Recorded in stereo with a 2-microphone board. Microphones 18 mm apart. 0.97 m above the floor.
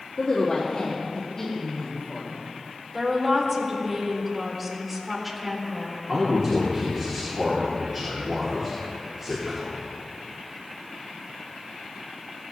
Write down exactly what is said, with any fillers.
The little white hen had eaten them before. There were lots of debating clubs in the Scotch campground. I would want to use as far as I was, said Colin.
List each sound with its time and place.
0.2 s a woman speaking: 65° left (ahead or behind), 2 m; by 2.4 s 20° left (ahead or behind), 2.5 m
2.9 s a woman speaking: 15° right (ahead or behind), 2.5 m
6.1 s a man speaking: 15° right (ahead or behind), 2.5 m